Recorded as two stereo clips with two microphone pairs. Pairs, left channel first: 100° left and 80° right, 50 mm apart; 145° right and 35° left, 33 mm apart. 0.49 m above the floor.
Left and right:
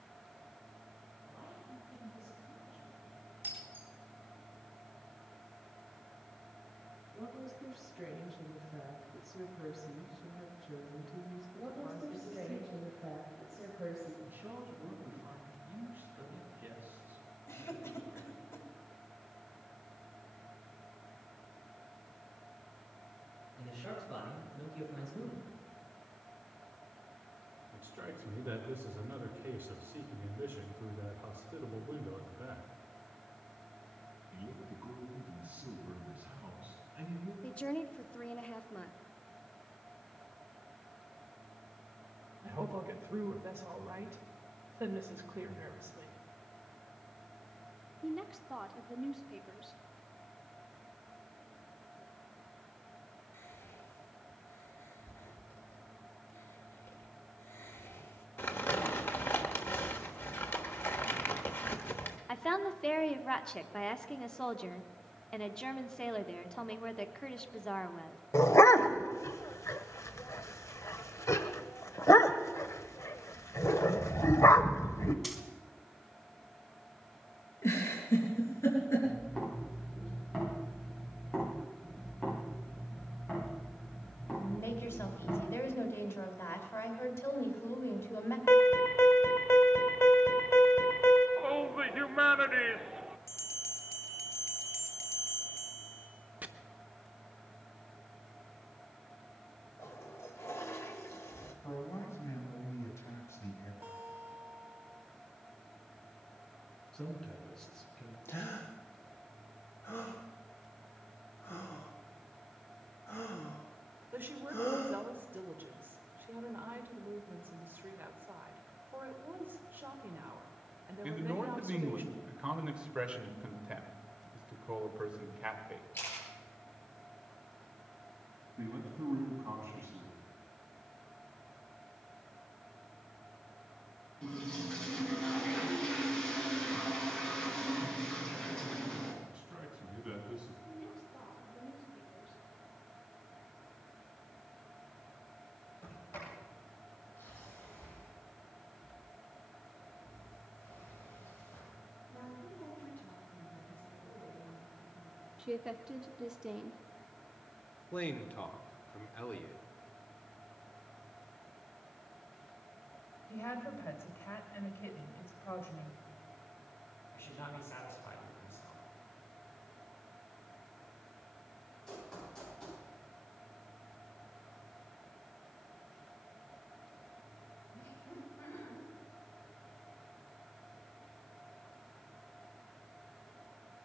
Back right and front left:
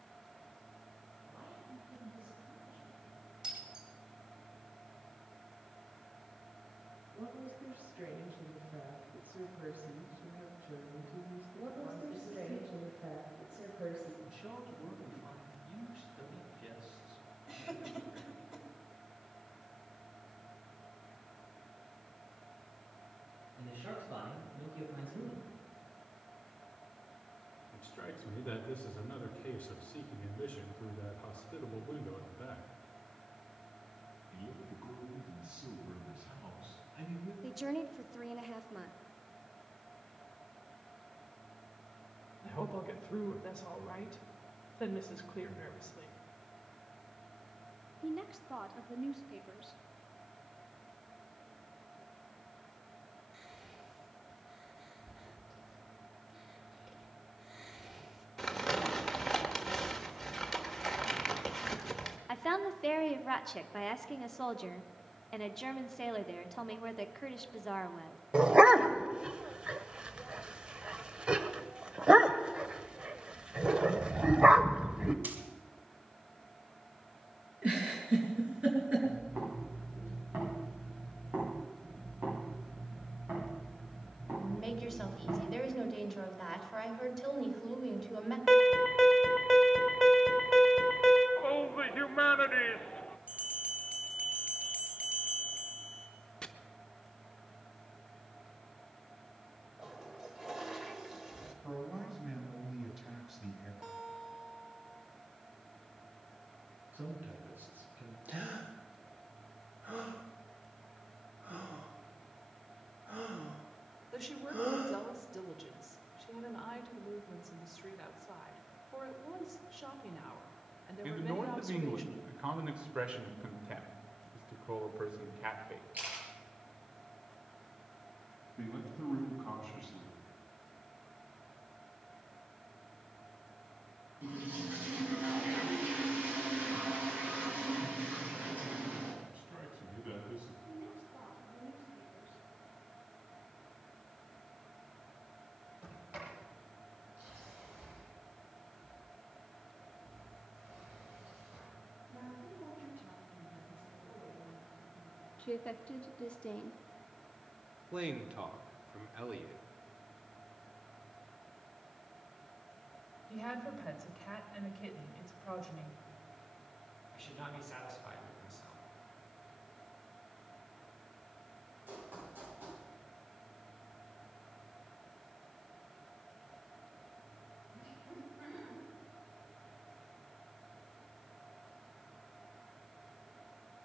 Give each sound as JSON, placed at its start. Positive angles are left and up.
{"t": 1.3, "sound": "a man speaking", "azimuth_deg": 15, "distance_m": 6.0}
{"t": 3.4, "sound": "breaking glass", "azimuth_deg": -30, "distance_m": 4.5}
{"t": 7.1, "sound": "a woman speaking", "azimuth_deg": 10, "distance_m": 3.5}
{"t": 11.6, "sound": "a woman speaking", "azimuth_deg": 5, "distance_m": 3.0}
{"t": 14.2, "sound": "a man speaking", "azimuth_deg": -30, "distance_m": 4.0}
{"t": 17.5, "sound": "a cough", "azimuth_deg": 105, "distance_m": 3.0}
{"t": 23.6, "sound": "a man speaking", "azimuth_deg": 20, "distance_m": 8.0}
{"t": 27.7, "sound": "a man speaking", "azimuth_deg": -85, "distance_m": 2.0}
{"t": 34.3, "sound": "a man speaking", "azimuth_deg": -20, "distance_m": 4.5}
{"t": 37.4, "sound": "a woman speaking", "azimuth_deg": 100, "distance_m": 0.7}
{"t": 42.4, "sound": "a woman speaking", "azimuth_deg": -75, "distance_m": 1.5}
{"t": 48.0, "sound": "a woman speaking", "azimuth_deg": -5, "distance_m": 0.7}
{"t": 53.3, "sound": "whispering", "azimuth_deg": 115, "distance_m": 1.6}
{"t": 58.4, "sound": "crumpling", "azimuth_deg": 130, "distance_m": 1.3}
{"t": 62.3, "sound": "a woman speaking", "azimuth_deg": 140, "distance_m": 0.9}
{"t": 68.3, "sound": "a dog barking", "azimuth_deg": 95, "distance_m": 0.8}
{"t": 75.2, "sound": "a dropped coin", "azimuth_deg": 10, "distance_m": 1.4}
{"t": 77.6, "sound": "a giggle", "azimuth_deg": 85, "distance_m": 3.5}
{"t": 79.0, "sound": "footsteps", "azimuth_deg": 25, "distance_m": 9.0}
{"t": 84.4, "sound": "a woman speaking", "azimuth_deg": 120, "distance_m": 2.5}
{"t": 88.5, "sound": "an alarm", "azimuth_deg": 120, "distance_m": 2.5}
{"t": 91.4, "sound": "a shout", "azimuth_deg": -140, "distance_m": 0.7}
{"t": 93.3, "sound": "a bell", "azimuth_deg": 85, "distance_m": 1.8}
{"t": 96.4, "sound": "chopping", "azimuth_deg": -90, "distance_m": 0.7}
{"t": 99.8, "sound": "a toilet flushing", "azimuth_deg": 105, "distance_m": 1.5}
{"t": 101.6, "sound": "a man speaking", "azimuth_deg": 110, "distance_m": 4.5}
{"t": 103.8, "sound": "a guitar", "azimuth_deg": -30, "distance_m": 2.5}
{"t": 106.9, "sound": "a man speaking", "azimuth_deg": 25, "distance_m": 4.5}
{"t": 108.2, "sound": "a gasp", "azimuth_deg": 65, "distance_m": 3.0}
{"t": 114.1, "sound": "a woman speaking", "azimuth_deg": -50, "distance_m": 1.9}
{"t": 121.0, "sound": "a man speaking", "azimuth_deg": -15, "distance_m": 1.9}
{"t": 125.9, "sound": "a camera shutter", "azimuth_deg": 65, "distance_m": 4.5}
{"t": 128.6, "sound": "a man speaking", "azimuth_deg": -50, "distance_m": 3.5}
{"t": 134.2, "sound": "a toilet flushing", "azimuth_deg": 30, "distance_m": 4.0}
{"t": 139.2, "sound": "a man speaking", "azimuth_deg": -10, "distance_m": 4.5}
{"t": 140.7, "sound": "a woman speaking", "azimuth_deg": 25, "distance_m": 9.5}
{"t": 145.8, "sound": "a sliding door", "azimuth_deg": 70, "distance_m": 8.5}
{"t": 152.1, "sound": "a woman speaking", "azimuth_deg": 50, "distance_m": 7.0}
{"t": 155.4, "sound": "a woman speaking", "azimuth_deg": -140, "distance_m": 0.8}
{"t": 157.9, "sound": "a man speaking", "azimuth_deg": 65, "distance_m": 1.1}
{"t": 163.3, "sound": "a woman speaking", "azimuth_deg": 120, "distance_m": 2.5}
{"t": 167.1, "sound": "a man speaking", "azimuth_deg": 110, "distance_m": 3.5}
{"t": 171.9, "sound": "running footsteps", "azimuth_deg": 25, "distance_m": 9.5}
{"t": 177.7, "sound": "laughter", "azimuth_deg": 80, "distance_m": 3.0}